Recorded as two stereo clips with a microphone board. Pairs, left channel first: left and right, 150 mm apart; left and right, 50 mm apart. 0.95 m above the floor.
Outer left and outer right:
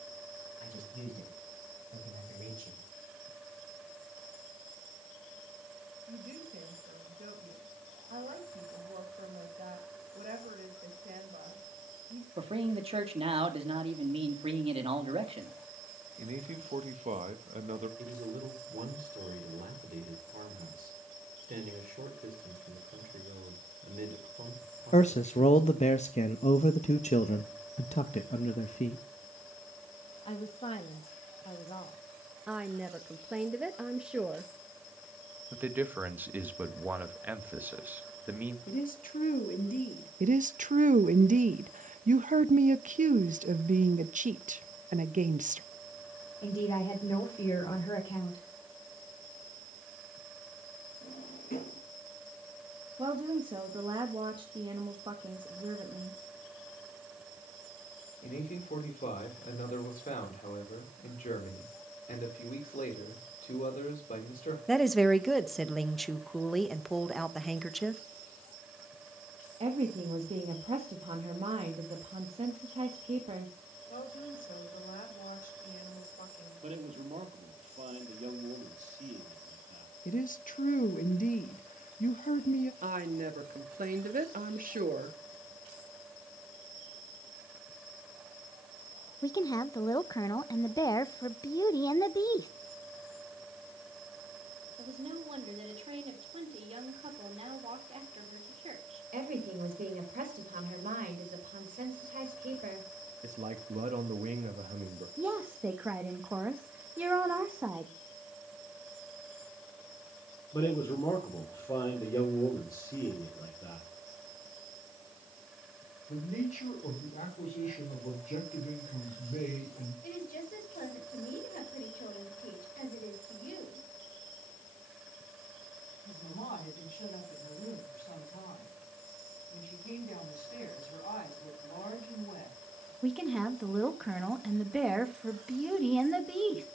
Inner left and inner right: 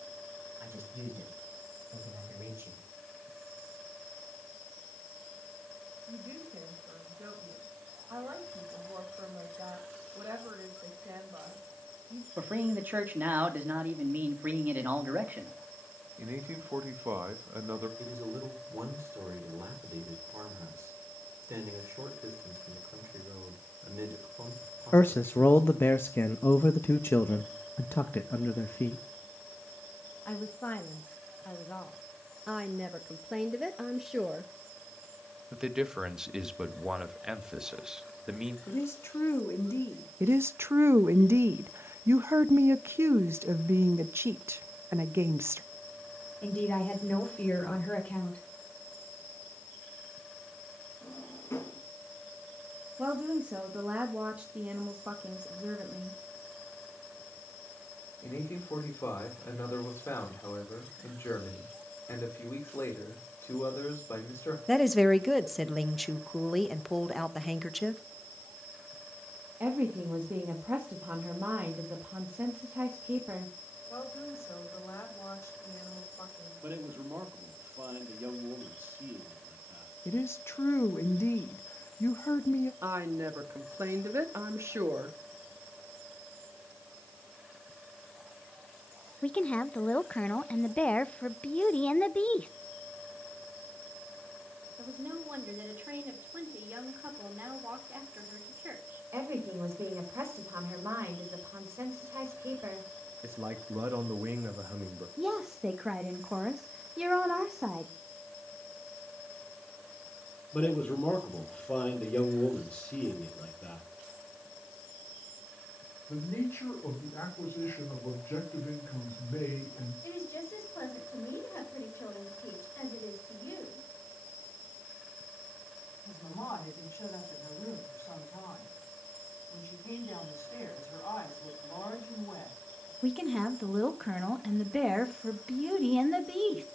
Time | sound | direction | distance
0.6 | a man speaking | 75° right (ahead or behind) | 5.5 m
6.1 | a woman speaking | 80° right | 5 m
12.4 | a man speaking | 45° right (ahead or behind) | 2 m
16.2 | a man speaking | 55° right (ahead or behind) | 1.5 m
18.0 | a man speaking | 80° right | 3.5 m
24.9 | a man speaking | 55° left (ahead or behind) | 0.8 m
30.2 | a woman speaking | 45° left (ahead or behind) | 1.3 m
32.5 | a woman speaking | 5° right (ahead or behind) | 0.8 m
35.5 | a man speaking | 10° right (ahead or behind) | 1.2 m
38.7 | a woman speaking | 70° left (ahead or behind) | 2.5 m
40.2 | a woman speaking | 60° right (ahead or behind) | 0.7 m
46.4 | a woman speaking | 40° left (ahead or behind) | 3 m
51.0 | a drawer | 85° left | 4 m
53.0 | a woman speaking | 30° right (ahead or behind) | 1.5 m
58.2 | a man speaking | 70° left (ahead or behind) | 3 m
64.7 | a woman speaking | centre (ahead or behind) | 0.9 m
69.6 | a woman speaking | 45° right (ahead or behind) | 1.7 m
73.9 | a woman speaking | 75° left (ahead or behind) | 4.5 m
76.6 | a man speaking | 55° right (ahead or behind) | 2.5 m
80.0 | a woman speaking | 65° left (ahead or behind) | 1.1 m
82.8 | a woman speaking | 75° right (ahead or behind) | 1.7 m
89.2 | a woman speaking | 25° left (ahead or behind) | 0.5 m
94.8 | a woman speaking | 45° right (ahead or behind) | 3.5 m
99.1 | a woman speaking | 75° right (ahead or behind) | 4.5 m
103.2 | a man speaking | 60° right (ahead or behind) | 1.3 m
105.2 | a woman speaking | 15° right (ahead or behind) | 1.1 m
110.5 | a man speaking | 30° left (ahead or behind) | 2.5 m
116.1 | a man speaking | 60° left (ahead or behind) | 3.5 m
120.0 | a woman speaking | 80° left | 5 m
126.0 | a woman speaking | 85° left | 6.5 m
133.0 | a woman speaking | 5° right (ahead or behind) | 1.6 m